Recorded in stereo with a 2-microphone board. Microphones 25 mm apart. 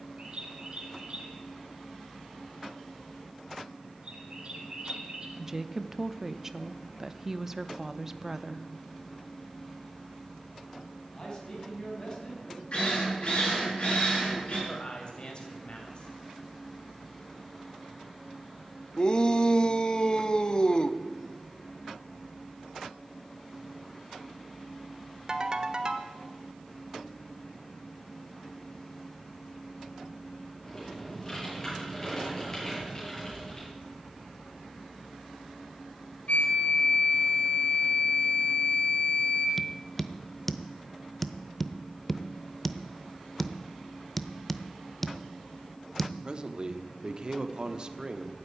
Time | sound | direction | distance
0.2 | a bird | 40° right (ahead or behind) | 3 m
5.4 | a woman speaking | 15° right (ahead or behind) | 0.6 m
11.1 | a man speaking | 30° left (ahead or behind) | 5 m
12.7 | a drill | 45° left (ahead or behind) | 7.5 m
14.7 | a man speaking | 40° left (ahead or behind) | 2.5 m
19.0 | a shout | 30° left (ahead or behind) | 0.8 m
25.3 | a ringtone | 30° right (ahead or behind) | 1.0 m
30.6 | typing on a keyboard | 25° left (ahead or behind) | 7.5 m
36.3 | a flute | 70° left (ahead or behind) | 1.2 m
39.6 | tapping | 10° left (ahead or behind) | 0.6 m
46.2 | a man speaking | 35° right (ahead or behind) | 1.0 m